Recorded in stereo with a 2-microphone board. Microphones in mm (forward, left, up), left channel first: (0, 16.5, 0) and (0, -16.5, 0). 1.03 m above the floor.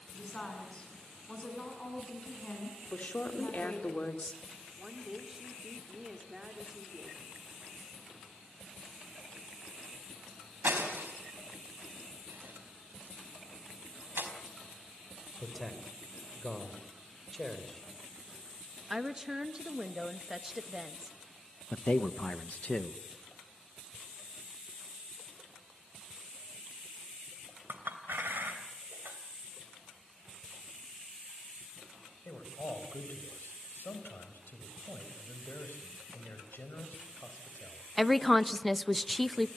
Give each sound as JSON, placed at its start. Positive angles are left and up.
{"t": 0.1, "sound": "a woman speaking", "side_deg": 20, "distance_m": 8.5}
{"t": 2.9, "sound": "a woman speaking", "side_deg": 50, "distance_m": 3.0}
{"t": 4.8, "sound": "a woman speaking", "side_deg": -10, "distance_m": 3.5}
{"t": 10.6, "sound": "breaking glass", "side_deg": -80, "distance_m": 4.5}
{"t": 15.4, "sound": "a man speaking", "side_deg": 5, "distance_m": 3.5}
{"t": 18.9, "sound": "a woman speaking", "side_deg": -15, "distance_m": 1.4}
{"t": 21.7, "sound": "a man speaking", "side_deg": 40, "distance_m": 1.0}
{"t": 27.7, "sound": "a clink", "side_deg": -85, "distance_m": 3.0}
{"t": 32.2, "sound": "a man speaking", "side_deg": 80, "distance_m": 4.5}
{"t": 38.0, "sound": "a woman speaking", "side_deg": 5, "distance_m": 0.8}